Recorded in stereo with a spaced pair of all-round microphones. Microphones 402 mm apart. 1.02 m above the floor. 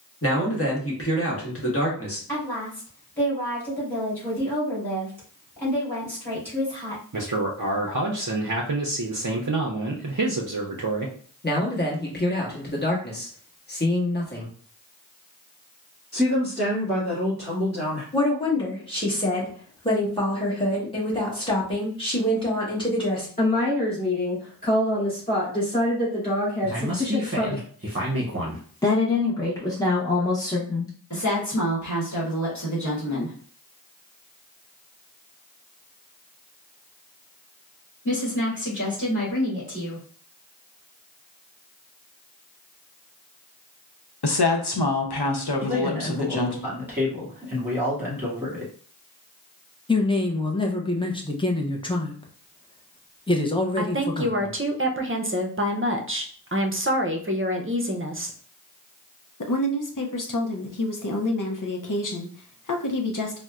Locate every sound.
0.2 s a man speaking: 35° left (ahead or behind), 1.3 m
2.3 s a woman speaking: 5° left (ahead or behind), 2.5 m
7.1 s a man speaking: 50° right (ahead or behind), 0.5 m
11.4 s a man speaking: 25° left (ahead or behind), 0.9 m
16.1 s a woman speaking: 5° right (ahead or behind), 1.7 m
18.1 s a woman speaking: 10° left (ahead or behind), 1.5 m
23.4 s a woman speaking: 20° left (ahead or behind), 2 m
26.6 s a man speaking: 35° right (ahead or behind), 0.7 m
28.8 s a woman speaking: 10° left (ahead or behind), 0.7 m
31.1 s a woman speaking: 45° left (ahead or behind), 1.3 m
38.0 s a woman speaking: 30° left (ahead or behind), 2.5 m
44.2 s a woman speaking: 75° left (ahead or behind), 0.8 m
45.6 s a man speaking: 5° right (ahead or behind), 2.0 m
49.9 s a man speaking: 15° left (ahead or behind), 0.5 m
53.8 s a woman speaking: 30° right (ahead or behind), 0.5 m
59.4 s a woman speaking: 50° left (ahead or behind), 0.6 m